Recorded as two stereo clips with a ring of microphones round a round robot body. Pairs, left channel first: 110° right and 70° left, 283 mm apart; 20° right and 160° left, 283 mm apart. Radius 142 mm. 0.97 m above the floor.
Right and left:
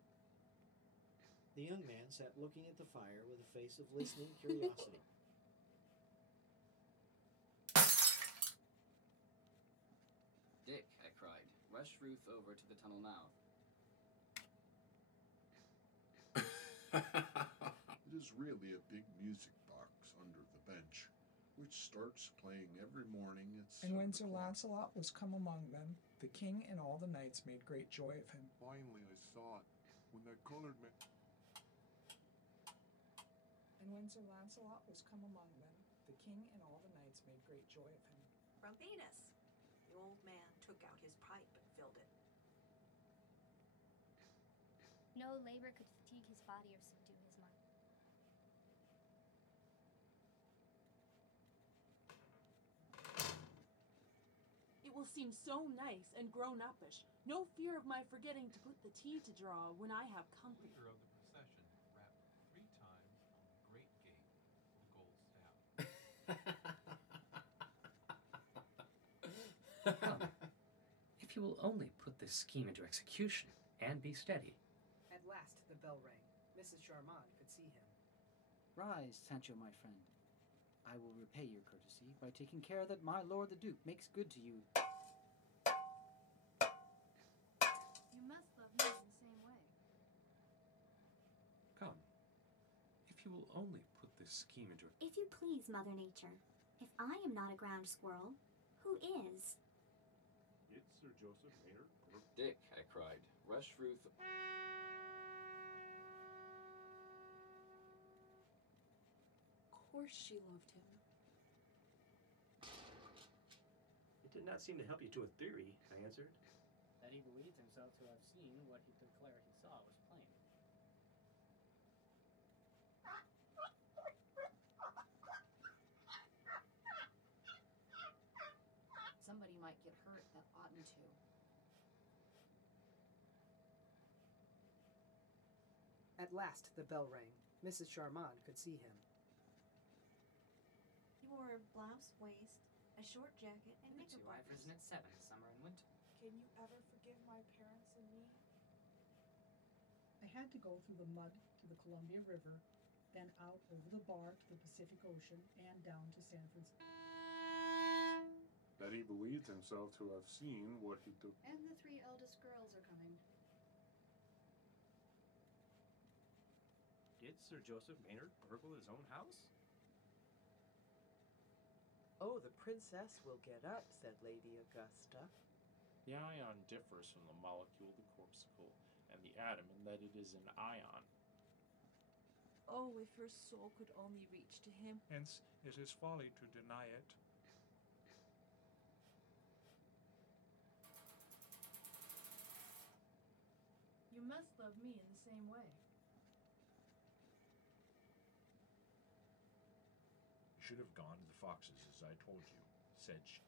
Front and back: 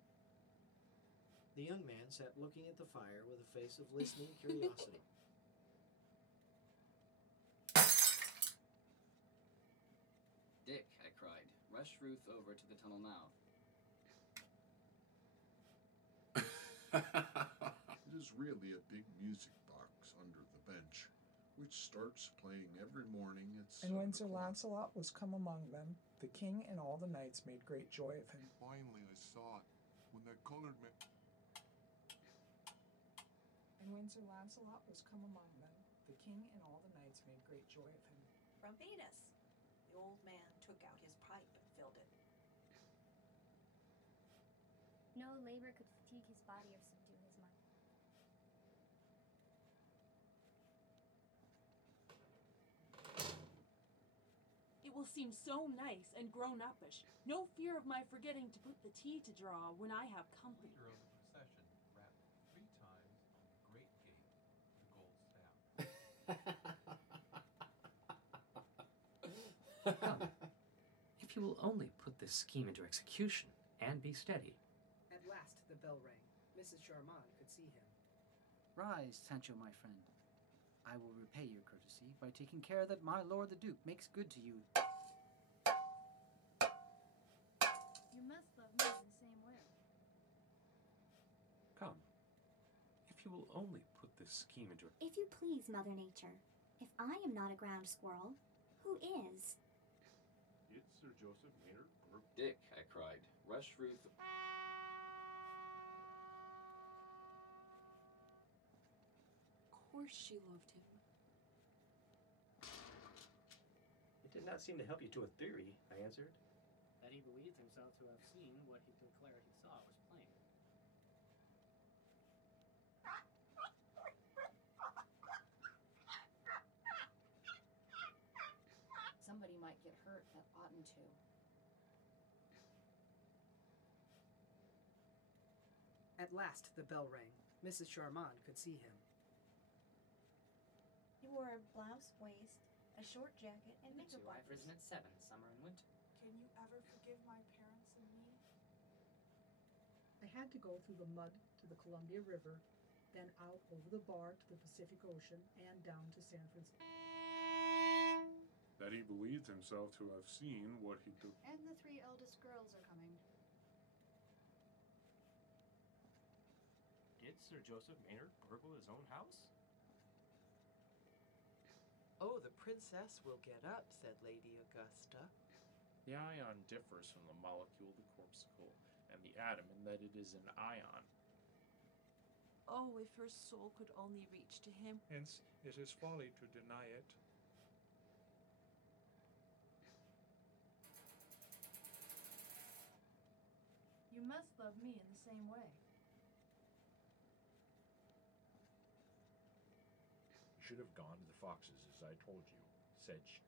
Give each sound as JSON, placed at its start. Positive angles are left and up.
{"t": 1.6, "sound": "a man speaking", "azimuth_deg": 5, "distance_m": 0.9}
{"t": 4.0, "sound": "a giggle", "azimuth_deg": -35, "distance_m": 0.8}
{"t": 7.7, "sound": "breaking glass", "azimuth_deg": 105, "distance_m": 0.9}
{"t": 10.7, "sound": "a man speaking", "azimuth_deg": 40, "distance_m": 1.7}
{"t": 14.4, "sound": "a zipper", "azimuth_deg": -125, "distance_m": 0.6}
{"t": 16.4, "sound": "laughter", "azimuth_deg": -160, "distance_m": 0.6}
{"t": 18.1, "sound": "a man speaking", "azimuth_deg": 125, "distance_m": 1.2}
{"t": 23.8, "sound": "a woman speaking", "azimuth_deg": -130, "distance_m": 0.8}
{"t": 28.6, "sound": "a man speaking", "azimuth_deg": 150, "distance_m": 0.7}
{"t": 31.0, "sound": "cutlery clinking", "azimuth_deg": -10, "distance_m": 1.6}
{"t": 33.8, "sound": "a woman speaking", "azimuth_deg": 135, "distance_m": 1.3}
{"t": 38.6, "sound": "a woman speaking", "azimuth_deg": 45, "distance_m": 2.0}
{"t": 45.1, "sound": "a woman speaking", "azimuth_deg": -120, "distance_m": 0.7}
{"t": 52.1, "sound": "a rattle", "azimuth_deg": -135, "distance_m": 0.6}
{"t": 54.8, "sound": "a woman speaking", "azimuth_deg": 20, "distance_m": 0.7}
{"t": 60.5, "sound": "a man speaking", "azimuth_deg": 45, "distance_m": 2.5}
{"t": 65.8, "sound": "laughter", "azimuth_deg": -135, "distance_m": 0.6}
{"t": 70.0, "sound": "a man speaking", "azimuth_deg": 120, "distance_m": 1.1}
{"t": 75.1, "sound": "a man speaking", "azimuth_deg": 35, "distance_m": 1.8}
{"t": 78.8, "sound": "a man speaking", "azimuth_deg": -175, "distance_m": 0.6}
{"t": 84.8, "sound": "tapping", "azimuth_deg": -175, "distance_m": 1.0}
{"t": 88.1, "sound": "a woman speaking", "azimuth_deg": 30, "distance_m": 0.6}
{"t": 91.8, "sound": "a man speaking", "azimuth_deg": 80, "distance_m": 0.9}
{"t": 95.0, "sound": "a woman speaking", "azimuth_deg": 100, "distance_m": 1.3}
{"t": 100.7, "sound": "a man speaking", "azimuth_deg": 125, "distance_m": 1.3}
{"t": 102.4, "sound": "a man speaking", "azimuth_deg": 45, "distance_m": 1.9}
{"t": 104.2, "sound": "a trumpet", "azimuth_deg": 135, "distance_m": 0.8}
{"t": 109.7, "sound": "a woman speaking", "azimuth_deg": -165, "distance_m": 0.8}
{"t": 112.6, "sound": "a gunshot", "azimuth_deg": 0, "distance_m": 0.7}
{"t": 114.2, "sound": "a man speaking", "azimuth_deg": 30, "distance_m": 1.9}
{"t": 117.0, "sound": "a man speaking", "azimuth_deg": -5, "distance_m": 1.3}
{"t": 123.0, "sound": "a squeak", "azimuth_deg": 145, "distance_m": 0.6}
{"t": 129.2, "sound": "a woman speaking", "azimuth_deg": 45, "distance_m": 1.6}
{"t": 136.2, "sound": "a man speaking", "azimuth_deg": -5, "distance_m": 0.7}
{"t": 141.2, "sound": "a woman speaking", "azimuth_deg": 45, "distance_m": 2.5}
{"t": 143.9, "sound": "a man speaking", "azimuth_deg": 50, "distance_m": 1.9}
{"t": 146.2, "sound": "a woman speaking", "azimuth_deg": 0, "distance_m": 1.1}
{"t": 150.2, "sound": "a woman speaking", "azimuth_deg": 130, "distance_m": 1.8}
{"t": 156.8, "sound": "a violin", "azimuth_deg": 115, "distance_m": 0.8}
{"t": 158.8, "sound": "a man speaking", "azimuth_deg": 140, "distance_m": 0.9}
{"t": 161.4, "sound": "a woman speaking", "azimuth_deg": 130, "distance_m": 1.6}
{"t": 167.2, "sound": "a man speaking", "azimuth_deg": -25, "distance_m": 1.1}
{"t": 172.2, "sound": "a woman speaking", "azimuth_deg": -30, "distance_m": 0.6}
{"t": 176.1, "sound": "a man speaking", "azimuth_deg": 120, "distance_m": 0.6}
{"t": 182.7, "sound": "a woman speaking", "azimuth_deg": 130, "distance_m": 0.6}
{"t": 185.1, "sound": "a man speaking", "azimuth_deg": -145, "distance_m": 0.7}
{"t": 190.8, "sound": "keys jangling", "azimuth_deg": 95, "distance_m": 1.0}
{"t": 194.1, "sound": "a woman speaking", "azimuth_deg": 120, "distance_m": 1.6}
{"t": 200.6, "sound": "a man speaking", "azimuth_deg": -120, "distance_m": 0.6}